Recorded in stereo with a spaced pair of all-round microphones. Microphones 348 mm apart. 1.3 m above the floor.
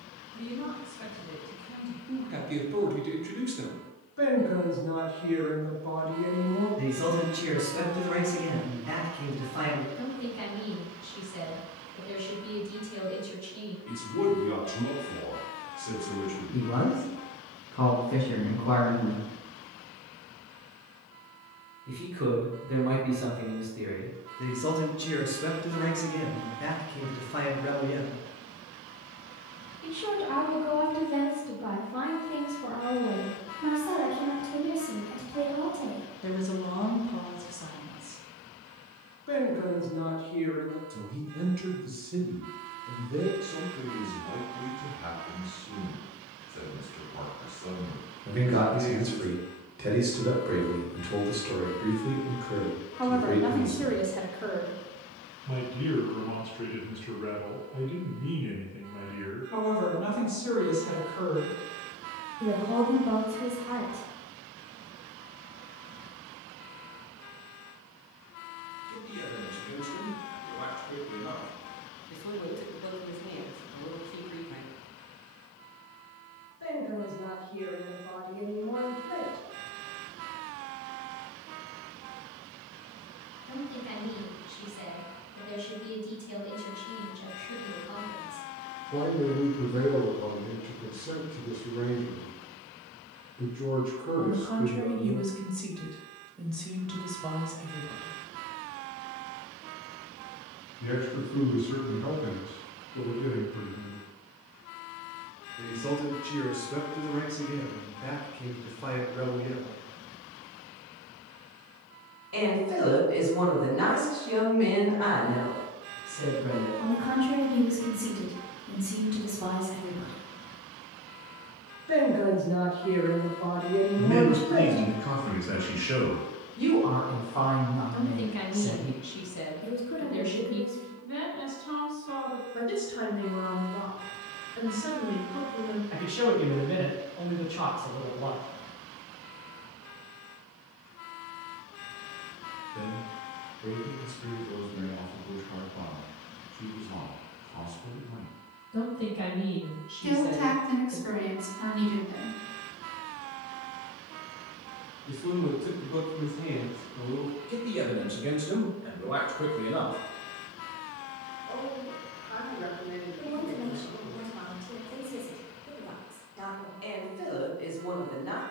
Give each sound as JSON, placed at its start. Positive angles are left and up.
{"t": 0.3, "sound": "a woman speaking", "side_deg": 70, "distance_m": 1.3}
{"t": 2.1, "sound": "a man speaking", "side_deg": -30, "distance_m": 0.5}
{"t": 4.2, "sound": "a woman speaking", "side_deg": 70, "distance_m": 0.9}
{"t": 6.8, "sound": "a man speaking", "side_deg": 75, "distance_m": 1.8}
{"t": 9.9, "sound": "a woman speaking", "side_deg": 45, "distance_m": 1.6}
{"t": 13.8, "sound": "a man speaking", "side_deg": 60, "distance_m": 1.0}
{"t": 16.5, "sound": "a man speaking", "side_deg": 55, "distance_m": 0.5}
{"t": 21.9, "sound": "a man speaking", "side_deg": -25, "distance_m": 0.7}
{"t": 24.4, "sound": "a man speaking", "side_deg": 35, "distance_m": 0.5}
{"t": 29.8, "sound": "a woman speaking", "side_deg": 55, "distance_m": 0.8}
{"t": 33.6, "sound": "a woman speaking", "side_deg": -10, "distance_m": 1.0}
{"t": 36.2, "sound": "a woman speaking", "side_deg": 40, "distance_m": 0.6}
{"t": 39.3, "sound": "a woman speaking", "side_deg": 65, "distance_m": 0.5}
{"t": 40.9, "sound": "a man speaking", "side_deg": -25, "distance_m": 0.5}
{"t": 43.4, "sound": "a man speaking", "side_deg": -30, "distance_m": 0.7}
{"t": 48.2, "sound": "a man speaking", "side_deg": -30, "distance_m": 0.8}
{"t": 53.0, "sound": "a woman speaking", "side_deg": 5, "distance_m": 0.5}
{"t": 55.5, "sound": "a man speaking", "side_deg": 55, "distance_m": 1.9}
{"t": 59.5, "sound": "a woman speaking", "side_deg": 50, "distance_m": 1.7}
{"t": 62.4, "sound": "a woman speaking", "side_deg": -20, "distance_m": 0.7}
{"t": 68.9, "sound": "a man speaking", "side_deg": 70, "distance_m": 0.8}
{"t": 72.1, "sound": "a man speaking", "side_deg": 75, "distance_m": 0.5}
{"t": 76.6, "sound": "a woman speaking", "side_deg": 75, "distance_m": 1.6}
{"t": 83.5, "sound": "a woman speaking", "side_deg": 75, "distance_m": 1.1}
{"t": 88.9, "sound": "a man speaking", "side_deg": 25, "distance_m": 0.9}
{"t": 94.2, "sound": "a woman speaking", "side_deg": 0, "distance_m": 0.6}
{"t": 100.8, "sound": "a man speaking", "side_deg": 65, "distance_m": 0.8}
{"t": 105.6, "sound": "a man speaking", "side_deg": 5, "distance_m": 0.6}
{"t": 112.3, "sound": "a woman speaking", "side_deg": 80, "distance_m": 1.7}
{"t": 116.8, "sound": "a woman speaking", "side_deg": 70, "distance_m": 1.3}
{"t": 121.9, "sound": "a woman speaking", "side_deg": 65, "distance_m": 1.3}
{"t": 124.0, "sound": "a man speaking", "side_deg": -5, "distance_m": 0.9}
{"t": 126.6, "sound": "a woman speaking", "side_deg": 80, "distance_m": 1.5}
{"t": 127.9, "sound": "a woman speaking", "side_deg": 55, "distance_m": 0.6}
{"t": 129.6, "sound": "a woman speaking", "side_deg": 50, "distance_m": 0.6}
{"t": 131.0, "sound": "a woman speaking", "side_deg": 65, "distance_m": 1.7}
{"t": 132.5, "sound": "a woman speaking", "side_deg": 35, "distance_m": 1.0}
{"t": 135.9, "sound": "a man speaking", "side_deg": 70, "distance_m": 1.5}
{"t": 142.7, "sound": "a man speaking", "side_deg": 35, "distance_m": 1.1}
{"t": 148.7, "sound": "a woman speaking", "side_deg": 75, "distance_m": 1.3}
{"t": 150.0, "sound": "a woman speaking", "side_deg": 70, "distance_m": 0.8}
{"t": 155.1, "sound": "a man speaking", "side_deg": 40, "distance_m": 0.9}
{"t": 157.5, "sound": "a man speaking", "side_deg": 0, "distance_m": 0.9}
{"t": 161.5, "sound": "a woman speaking", "side_deg": 30, "distance_m": 1.0}
{"t": 163.2, "sound": "a woman speaking", "side_deg": 5, "distance_m": 0.9}
{"t": 166.8, "sound": "a woman speaking", "side_deg": 75, "distance_m": 0.8}